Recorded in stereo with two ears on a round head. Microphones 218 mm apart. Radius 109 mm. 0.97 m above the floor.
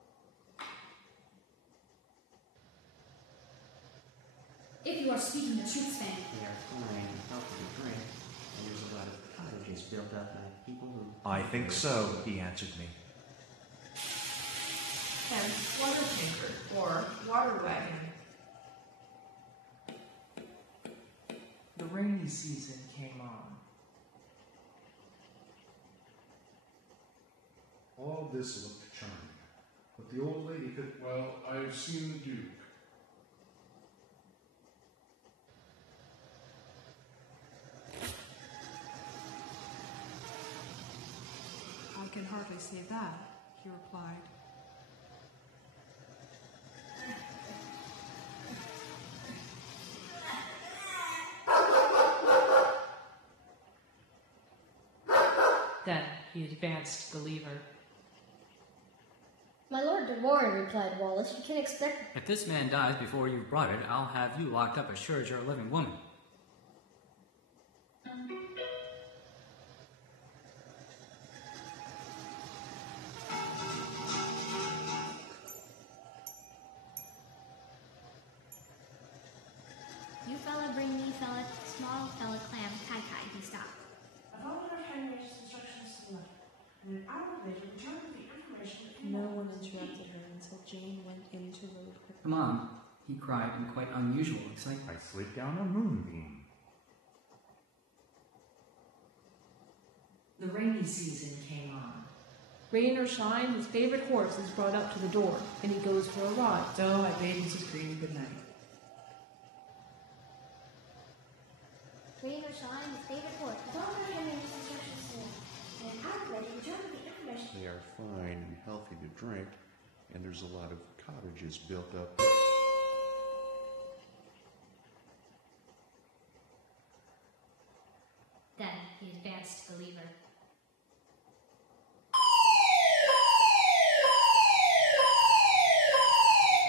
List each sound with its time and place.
0.6 s tapping: 50° left (ahead or behind), 1.5 m
4.8 s a woman speaking: 40° left (ahead or behind), 1.4 m
6.3 s a man speaking: 65° right (ahead or behind), 0.8 m
11.2 s a man speaking: 5° right (ahead or behind), 0.7 m
13.9 s frying: 25° right (ahead or behind), 0.9 m
15.3 s a woman speaking: 75° right (ahead or behind), 1.4 m
19.9 s tapping: 80° left, 0.7 m
21.8 s a woman speaking: 15° left (ahead or behind), 0.9 m
28.0 s a man speaking: 15° right (ahead or behind), 1.2 m
31.0 s a man speaking: 30° left (ahead or behind), 2 m
37.9 s a squeak: 40° right (ahead or behind), 0.6 m
41.9 s a woman speaking: 60° left (ahead or behind), 0.6 m
46.9 s crying: 15° left (ahead or behind), 2.0 m
51.5 s a dog barking: 70° left (ahead or behind), 1.0 m
55.9 s a woman speaking: centre (ahead or behind), 0.7 m
59.7 s a woman speaking: 15° right (ahead or behind), 0.7 m
62.1 s a man speaking: 65° left (ahead or behind), 0.5 m
68.0 s a ringtone: 45° left (ahead or behind), 2.5 m
73.3 s a guitar: 70° left (ahead or behind), 2 m
75.5 s a clink: 25° right (ahead or behind), 0.5 m
80.3 s a woman speaking: 45° left (ahead or behind), 0.5 m
84.3 s a woman speaking: 80° left, 3.5 m
89.0 s a woman speaking: 25° left (ahead or behind), 0.7 m
92.2 s a man speaking: 60° right (ahead or behind), 1.2 m
94.9 s a man speaking: 10° left (ahead or behind), 0.5 m
100.4 s a woman speaking: 40° right (ahead or behind), 2.5 m
102.7 s a woman speaking: 35° right (ahead or behind), 0.6 m
106.8 s a woman speaking: 35° right (ahead or behind), 0.9 m
112.2 s a woman speaking: 20° left (ahead or behind), 0.7 m
113.7 s a woman speaking: 30° right (ahead or behind), 1.8 m
117.5 s a man speaking: 30° right (ahead or behind), 0.5 m
122.2 s a guitar: 60° right (ahead or behind), 2.5 m
128.6 s a woman speaking: 45° right (ahead or behind), 1.1 m
132.1 s a fire alarm: 55° left (ahead or behind), 3 m